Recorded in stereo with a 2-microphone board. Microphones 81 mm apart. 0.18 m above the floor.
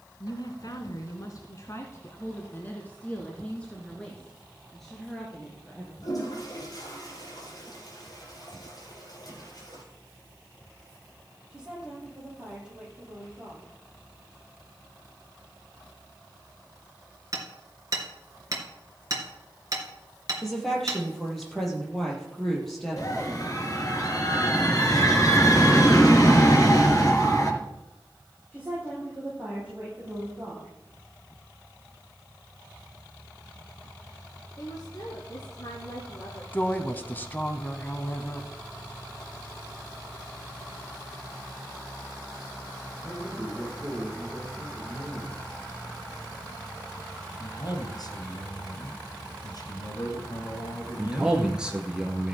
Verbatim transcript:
You have found her. You must contrive to get hold of the net of steel that hangs from her waist, and shut her up in it forever. She sat down before the fire to wait for growing dawn. His affection for his present wife grew steadily. She sat down before the fire to wait for growing dawn. They were still at this time like lovers. Joy was the stronger, however. He told me so, the young man. He told me so, the young man.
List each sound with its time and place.
0.2 s a woman speaking: 55° left (ahead or behind), 1.6 m; by 5.9 s centre (ahead or behind), 3 m
6.0 s a toilet flushing: 50° left (ahead or behind), 4.5 m
11.5 s a woman speaking: 10° right (ahead or behind), 7 m
17.3 s hammering: 45° right (ahead or behind), 2.5 m
20.4 s a woman speaking: 5° left (ahead or behind), 4 m
23.0 s a scream: 45° left (ahead or behind), 3.5 m
28.5 s a woman speaking: 20° right (ahead or behind), 7 m
34.6 s a woman speaking: 40° left (ahead or behind), 3.5 m
36.5 s a woman speaking: 20° left (ahead or behind), 1.1 m
43.0 s a man speaking: 5° left (ahead or behind), 9 m
47.4 s a man speaking: 55° left (ahead or behind), 2.5 m
51.0 s a man speaking: 10° right (ahead or behind), 2.5 m